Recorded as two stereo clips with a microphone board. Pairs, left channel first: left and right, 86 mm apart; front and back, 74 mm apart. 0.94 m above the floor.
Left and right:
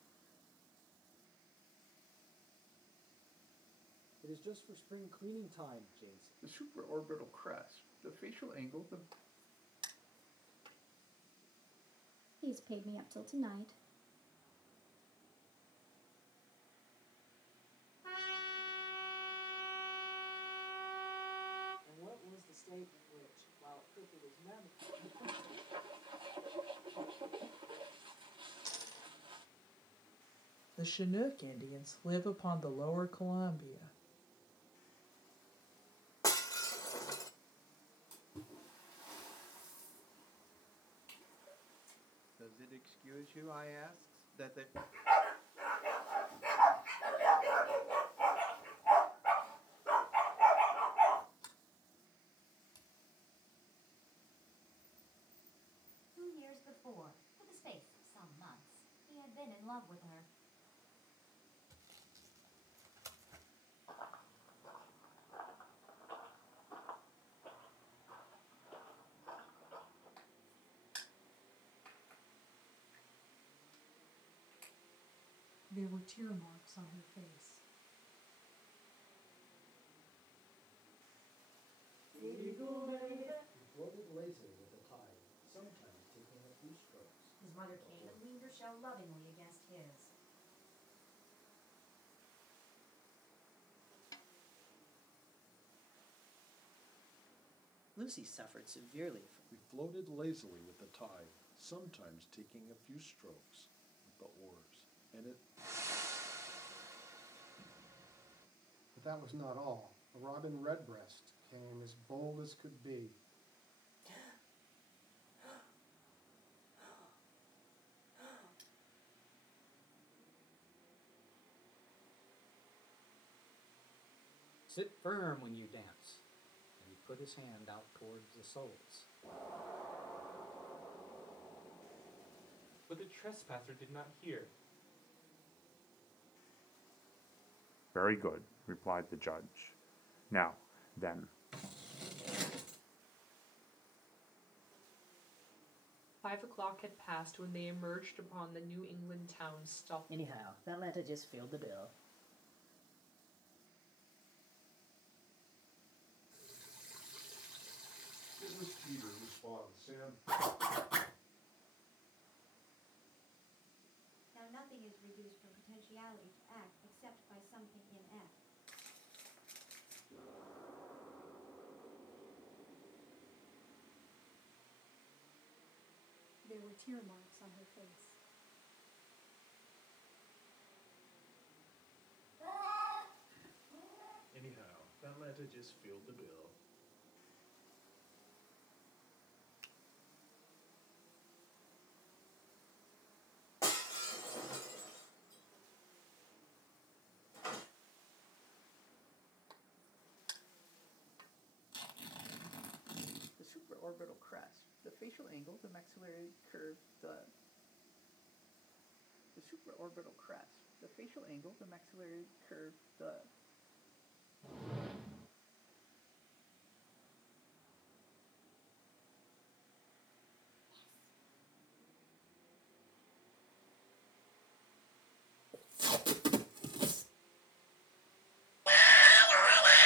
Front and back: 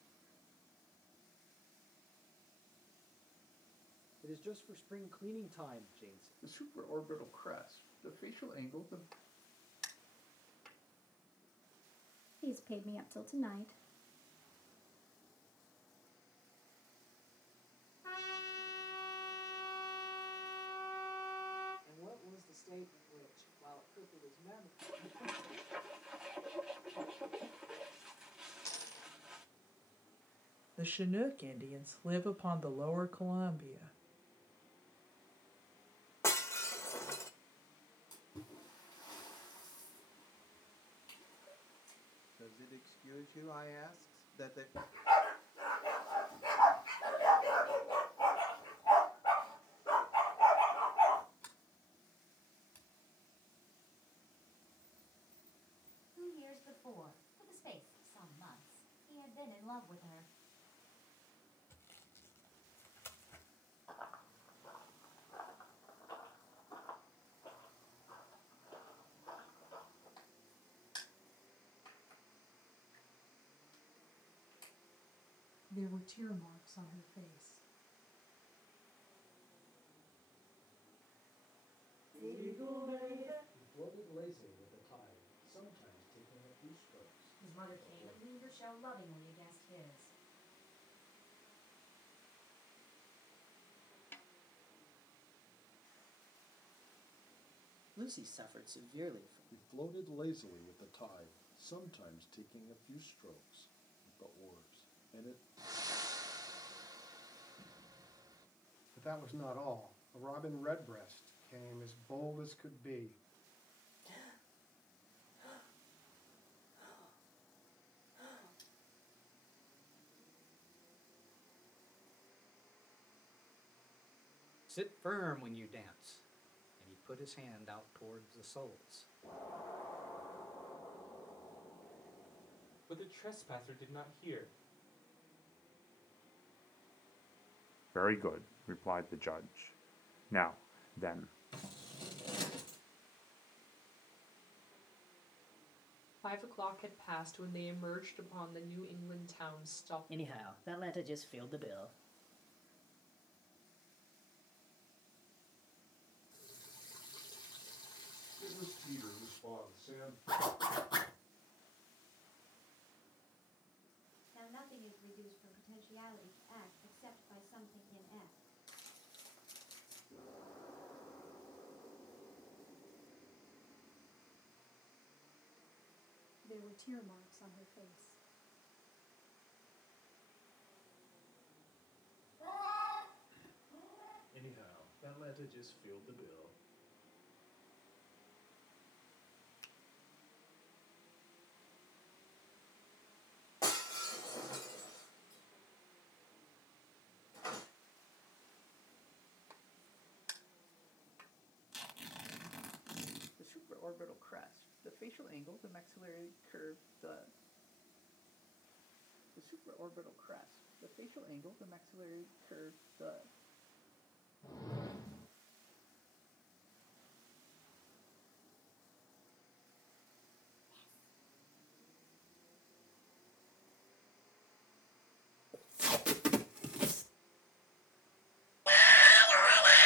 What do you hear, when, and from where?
4.2 s a man speaking: 100° right, 1.2 m
6.4 s a man speaking: 20° right, 1.8 m
9.1 s a crack: 85° right, 3 m
12.4 s a woman speaking: 60° right, 2.0 m
18.0 s a trumpet: 45° left, 4.5 m
21.8 s a woman speaking: 35° left, 3 m
24.8 s dishes clattering: 100° right, 1.2 m
28.6 s a dropped coin: 45° left, 3 m
30.8 s a woman speaking: 120° left, 1.1 m
36.2 s breaking glass: 45° left, 1.1 m
38.1 s a splash: 30° left, 7 m
42.4 s a man speaking: 20° right, 1.1 m
44.8 s a dog barking: 15° left, 7 m
51.4 s a sliding door: 60° left, 2.5 m
56.1 s a woman speaking: 40° left, 6 m
61.7 s sawing: 50° right, 1.1 m
63.9 s running footsteps: 75° left, 1.8 m; by 70.1 s 20° left, 9 m
70.2 s a crack: 15° left, 6 m
75.7 s a woman speaking: 5° left, 5 m
82.1 s laughter: 135° right, 1.1 m
83.5 s a man speaking: 20° left, 3.5 m
87.4 s a woman speaking: 30° left, 6.5 m
94.1 s a snare drum: 55° left, 0.6 m
98.0 s a man speaking: 170° right, 1.3 m
99.5 s a man speaking: straight ahead, 1.4 m
105.6 s breathing: 145° right, 1.2 m
109.0 s a man speaking: 70° right, 2 m
114.0 s a gasp: 15° left, 7 m
118.6 s cutlery clinking: 10° right, 3.5 m
124.7 s a man speaking: 90° left, 1.1 m
129.2 s an explosion: 10° left, 5 m
132.9 s a man speaking: 15° left, 3 m
137.9 s a man speaking: 40° left, 0.5 m
141.5 s scissors: 5° right, 4 m
146.2 s a woman speaking: 20° left, 2.5 m
150.1 s a man speaking: 85° right, 1.0 m
156.3 s a running tap: 10° right, 2 m
158.4 s a man speaking: 10° left, 5 m
160.3 s a zipper: 5° left, 3.5 m
164.3 s a woman speaking: 25° left, 7 m
168.7 s crumpling: 15° left, 2.5 m
170.1 s an explosion: 15° left, 7 m
176.4 s a woman speaking: 25° right, 2 m
182.4 s a cat meowing: 25° right, 2.5 m
184.3 s a man speaking: 5° left, 4 m
189.6 s a finger snap: 40° right, 0.6 m
193.6 s breaking glass: 35° left, 6 m
199.5 s a crack: 120° right, 2 m
201.7 s tearing paper: 95° left, 1.4 m
203.4 s a man speaking: 45° left, 1.3 m
209.4 s a man speaking: 175° right, 1.1 m
214.4 s a whoosh: 5° right, 0.9 m
220.7 s whispering: 65° right, 1.8 m
225.5 s tape being pulled: 105° right, 1.8 m
228.7 s a shout: 40° left, 0.6 m